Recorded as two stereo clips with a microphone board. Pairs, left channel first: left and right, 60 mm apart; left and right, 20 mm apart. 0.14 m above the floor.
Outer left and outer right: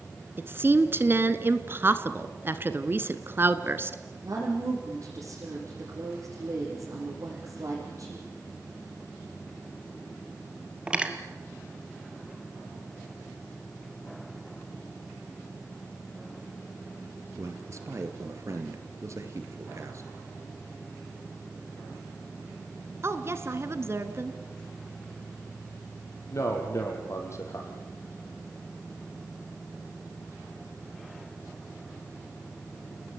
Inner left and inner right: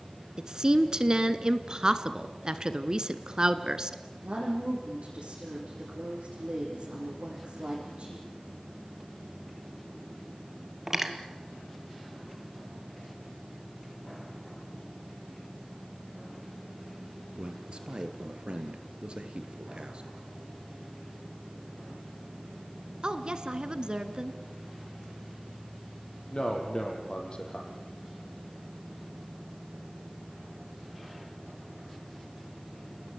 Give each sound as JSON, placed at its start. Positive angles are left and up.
{"t": 0.4, "sound": "a woman speaking", "side_deg": -35, "distance_m": 1.5}
{"t": 4.2, "sound": "a woman speaking", "side_deg": -65, "distance_m": 6.5}
{"t": 10.9, "sound": "cutlery clinking", "side_deg": -20, "distance_m": 1.8}
{"t": 17.4, "sound": "a man speaking", "side_deg": -55, "distance_m": 3.0}
{"t": 23.0, "sound": "a woman speaking", "side_deg": -45, "distance_m": 1.5}
{"t": 26.3, "sound": "a man speaking", "side_deg": 50, "distance_m": 5.5}